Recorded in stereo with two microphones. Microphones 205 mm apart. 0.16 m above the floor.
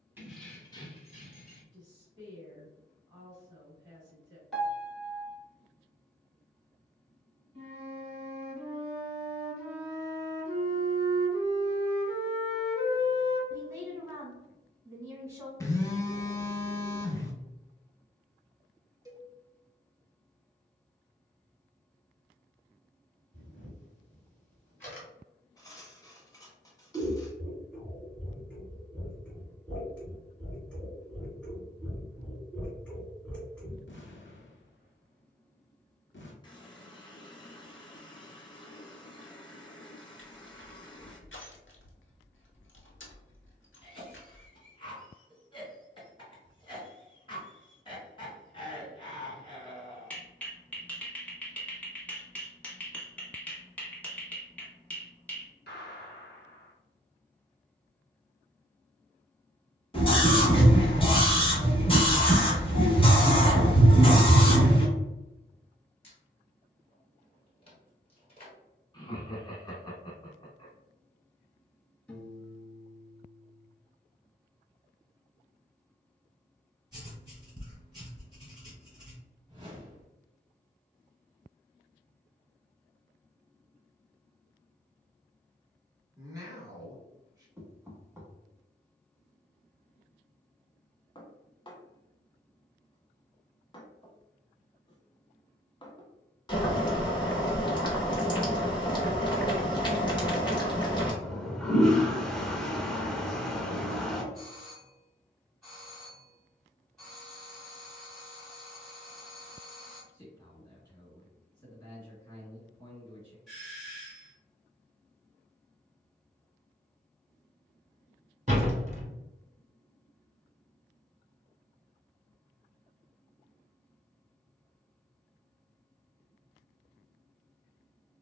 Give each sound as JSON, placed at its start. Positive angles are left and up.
{"t": 0.2, "sound": "keys jangling", "side_deg": -10, "distance_m": 0.7}
{"t": 1.7, "sound": "a woman speaking", "side_deg": -20, "distance_m": 1.1}
{"t": 4.5, "sound": "a piano", "side_deg": 0, "distance_m": 0.9}
{"t": 7.5, "sound": "a flute", "side_deg": -30, "distance_m": 1.1}
{"t": 13.5, "sound": "a woman speaking", "side_deg": -15, "distance_m": 1.4}
{"t": 15.6, "sound": "a phone buzzing", "side_deg": 15, "distance_m": 0.6}
{"t": 19.1, "sound": "a cowbell", "side_deg": -15, "distance_m": 0.6}
{"t": 23.3, "sound": "a camera shutter", "side_deg": 10, "distance_m": 1.7}
{"t": 25.6, "sound": "cutlery clinking", "side_deg": 15, "distance_m": 0.7}
{"t": 26.9, "sound": "scissors", "side_deg": 5, "distance_m": 1.7}
{"t": 33.9, "sound": "an explosion", "side_deg": 65, "distance_m": 0.7}
{"t": 36.4, "sound": "a running tap", "side_deg": 25, "distance_m": 0.9}
{"t": 40.2, "sound": "crushing", "side_deg": 70, "distance_m": 0.9}
{"t": 43.8, "sound": "a cough", "side_deg": 25, "distance_m": 1.6}
{"t": 50.1, "sound": "a clap", "side_deg": 5, "distance_m": 0.9}
{"t": 55.7, "sound": "a gunshot", "side_deg": 55, "distance_m": 0.7}
{"t": 59.9, "sound": "a scream", "side_deg": 25, "distance_m": 1.3}
{"t": 66.0, "sound": "a squeak", "side_deg": 25, "distance_m": 1.3}
{"t": 68.9, "sound": "laughter", "side_deg": 20, "distance_m": 1.1}
{"t": 72.1, "sound": "a piano", "side_deg": 5, "distance_m": 0.5}
{"t": 76.9, "sound": "writing", "side_deg": -20, "distance_m": 1.3}
{"t": 79.5, "sound": "a whoosh", "side_deg": -25, "distance_m": 1.5}
{"t": 86.2, "sound": "a man speaking", "side_deg": -15, "distance_m": 1.1}
{"t": 87.6, "sound": "knocking", "side_deg": -10, "distance_m": 0.7}
{"t": 91.2, "sound": "dishes clattering", "side_deg": 25, "distance_m": 0.7}
{"t": 96.5, "sound": "boiling", "side_deg": 20, "distance_m": 0.9}
{"t": 101.2, "sound": "a toilet flushing", "side_deg": 0, "distance_m": 0.6}
{"t": 104.3, "sound": "a doorbell", "side_deg": 5, "distance_m": 1.7}
{"t": 110.1, "sound": "a man speaking", "side_deg": 20, "distance_m": 2.0}
{"t": 113.5, "sound": "a doorbell", "side_deg": 0, "distance_m": 1.5}
{"t": 118.5, "sound": "a door slam", "side_deg": -35, "distance_m": 0.9}